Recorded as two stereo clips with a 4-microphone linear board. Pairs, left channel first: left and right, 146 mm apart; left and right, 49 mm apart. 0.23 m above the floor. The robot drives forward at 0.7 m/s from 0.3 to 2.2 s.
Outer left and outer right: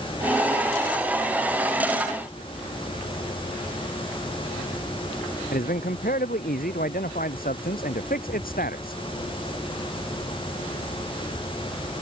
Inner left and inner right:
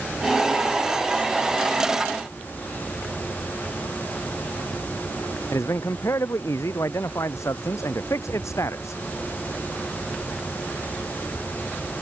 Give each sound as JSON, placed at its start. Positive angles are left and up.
{"t": 5.5, "sound": "a man speaking", "side_deg": 85}